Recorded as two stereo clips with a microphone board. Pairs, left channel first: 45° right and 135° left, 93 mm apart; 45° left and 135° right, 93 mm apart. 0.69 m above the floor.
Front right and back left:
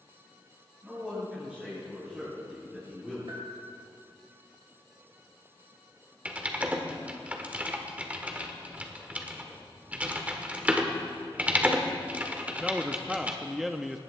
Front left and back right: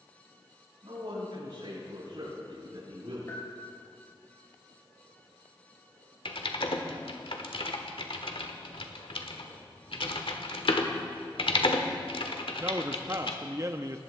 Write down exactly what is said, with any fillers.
No one can say for a certainty that he will. Now it is past, and the enemy is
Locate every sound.
0.8 s a man speaking: 145° right, 5 m
3.3 s a bell: 105° left, 3.5 m
6.2 s typing on a keyboard: 60° left, 1.4 m
12.6 s a man speaking: 140° right, 0.6 m